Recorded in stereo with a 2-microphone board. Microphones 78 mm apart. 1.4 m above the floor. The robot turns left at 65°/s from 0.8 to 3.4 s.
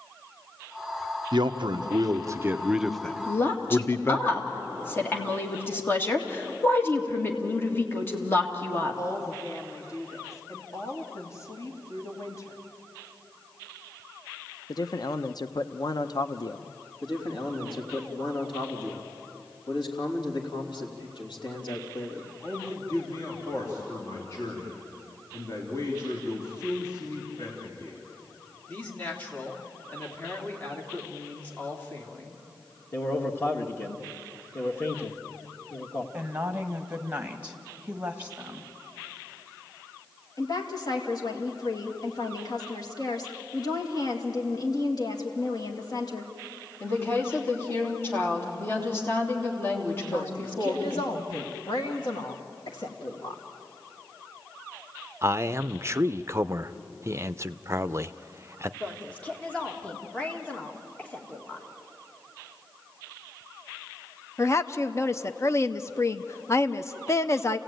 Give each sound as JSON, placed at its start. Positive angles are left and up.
{"t": 1.3, "sound": "a man speaking", "azimuth_deg": -75, "distance_m": 0.8}
{"t": 3.3, "sound": "a woman speaking", "side_deg": 35, "distance_m": 2.5}
{"t": 9.0, "sound": "a woman speaking", "side_deg": 40, "distance_m": 2.5}
{"t": 14.7, "sound": "a man speaking", "side_deg": 55, "distance_m": 0.7}
{"t": 17.0, "sound": "a man speaking", "side_deg": 85, "distance_m": 3.0}
{"t": 22.4, "sound": "a man speaking", "side_deg": 40, "distance_m": 3.5}
{"t": 28.7, "sound": "a man speaking", "side_deg": 20, "distance_m": 3.0}
{"t": 32.9, "sound": "a man speaking", "side_deg": 40, "distance_m": 1.4}
{"t": 36.1, "sound": "a woman speaking", "side_deg": -20, "distance_m": 1.8}
{"t": 40.4, "sound": "a woman speaking", "side_deg": 55, "distance_m": 2.5}
{"t": 46.8, "sound": "a woman speaking", "side_deg": 30, "distance_m": 3.5}
{"t": 50.1, "sound": "a woman speaking", "side_deg": 80, "distance_m": 1.9}
{"t": 55.2, "sound": "a man speaking", "side_deg": -35, "distance_m": 0.5}
{"t": 58.8, "sound": "a woman speaking", "side_deg": 15, "distance_m": 2.5}
{"t": 64.4, "sound": "a woman speaking", "side_deg": 35, "distance_m": 0.7}